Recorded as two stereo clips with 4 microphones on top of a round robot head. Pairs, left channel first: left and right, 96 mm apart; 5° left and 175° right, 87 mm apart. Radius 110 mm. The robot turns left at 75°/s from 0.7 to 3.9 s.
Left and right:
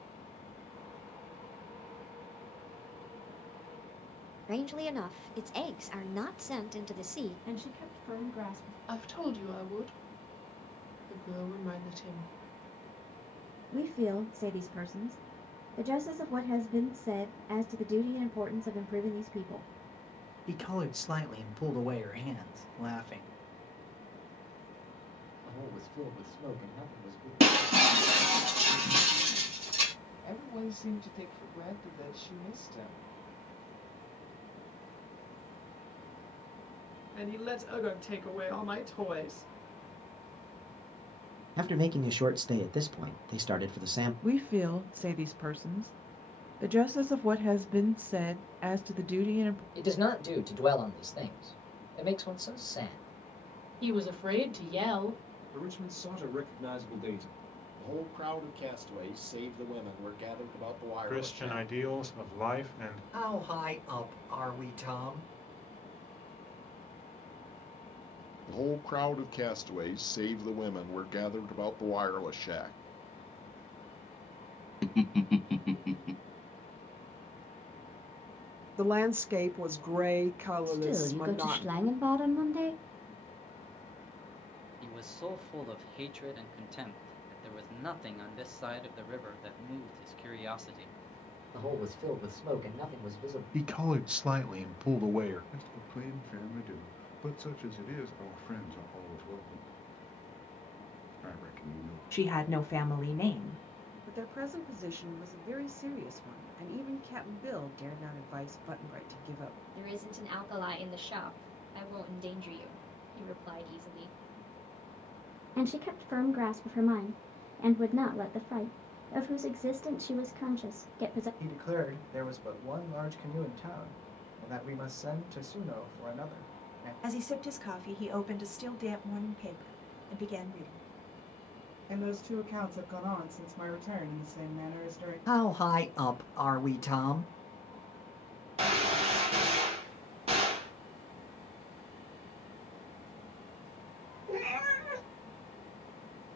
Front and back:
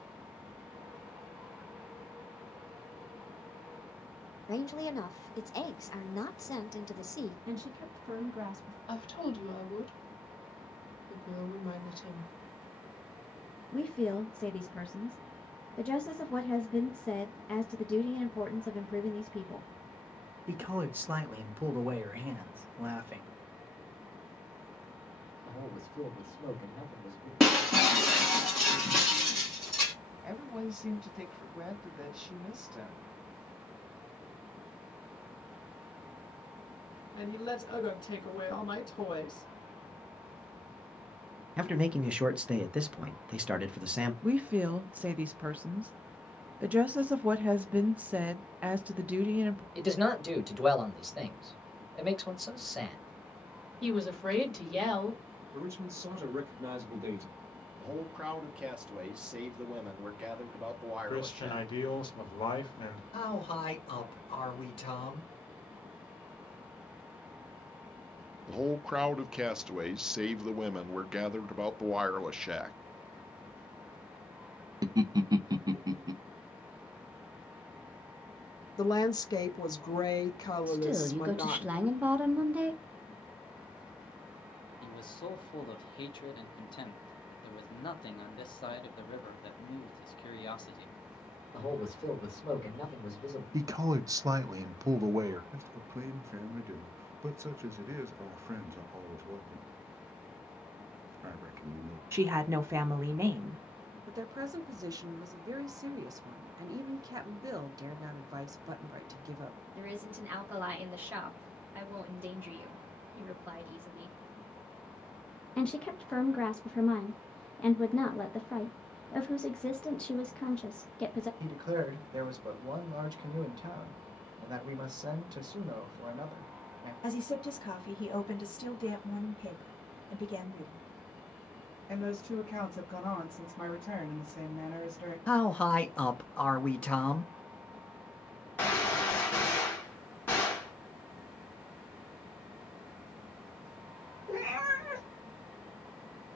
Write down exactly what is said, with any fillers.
Strangely enough, its eggs are not sent into the sea. And she kept firm grasp. I've told you I would. The girl reminded him. We feel, say these persons, the justice of what has been said as to the duty and importance of improving these people. He colored slightly and pulled away her hands, laughing. The hole was filled with smoke and nothing was good. Everyone seemed to take for granted that she missed him. And he lets Uggug take away all my toys. After making a short stay at this point, they started for the Sam. We feel, say these persons, the justice of what has been said as to the duty and... It does not do to dwell on these things. It makes one so sad. He was afraid to yell. The Richmond sought a recognizable data. The whole crowd of castaways, save the women, were gathered about the wireless. Christian channel. Ideals of life and... How high up are we, Tom? The whole crowd of castaways, save the women, were gathered about the wireless shack. The landscape was gray, colorless, Still, you monotonous. Go to Schlangenbad on Monday? He was so full of hatred and contempt that there was nothing on this side of the river that moved his curiosity. The hole was filled with smoke and nothing was visible. He colored slightly and pulled away her. It's a plain family dinner, but such as it is, our friends are always welcome. I reckon you know. She had no family name. But their present position was a very serious one, and even Captain Bill dared not advise Button-Bright to give up. There isn't an alkali in the shop. I won't endanger you, he replied easily. And she kept firm grasp of her mind, and would not let the fright, of whose existence she was conscious, get possessed. He declared there was but one large canoe in town, and that we must send to Suno for another. As he sipped his coffee, he opened a still damp morning paper and began reading. And those two accounts have gone on since my return in the same manner as during... How high up are we, Tom?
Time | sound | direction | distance
4.5 | a woman speaking | 10° right | 0.5 m
7.5 | a woman speaking | 160° right | 1.4 m
8.9 | a woman speaking | 10° left | 1.2 m
13.7 | a woman speaking | 60° right | 0.8 m
20.5 | a man speaking | 170° left | 0.9 m
25.4 | a man speaking | 55° right | 1.9 m
27.4 | breaking glass | 85° right | 1.1 m
30.2 | a woman speaking | 100° left | 1.2 m
37.1 | a man speaking | 10° left | 1.8 m
41.6 | a man speaking | 105° right | 0.6 m
44.2 | a woman speaking | 135° right | 0.5 m
49.8 | a man speaking | 95° left | 1.2 m
53.8 | a woman speaking | 85° right | 1.6 m
55.5 | a man speaking | 135° right | 1.2 m
57.8 | a man speaking | 100° right | 1.1 m
61.1 | a man speaking | straight ahead | 1.2 m
63.1 | a man speaking | 15° right | 1.9 m
68.5 | a man speaking | 100° left | 0.6 m
74.8 | laughter | straight behind | 0.6 m
78.8 | a woman speaking | 25° right | 0.7 m
80.7 | a woman speaking | 130° right | 0.6 m
84.8 | a man speaking | 10° right | 0.9 m
91.5 | a man speaking | 55° right | 2 m
93.5 | a man speaking | 165° right | 0.5 m
95.5 | a man speaking | 155° left | 0.7 m
102.1 | a woman speaking | 135° left | 0.6 m
104.1 | a woman speaking | 145° right | 0.7 m
109.8 | a woman speaking | 110° right | 1.1 m
115.6 | a woman speaking | 60° right | 0.7 m
121.4 | a man speaking | 145° right | 0.9 m
127.0 | a woman speaking | 5° right | 1.9 m
131.9 | a woman speaking | 75° right | 1.2 m
135.3 | a man speaking | 70° left | 0.6 m
138.6 | a gunshot | 70° right | 1.0 m
144.3 | a cat meowing | 105° right | 0.7 m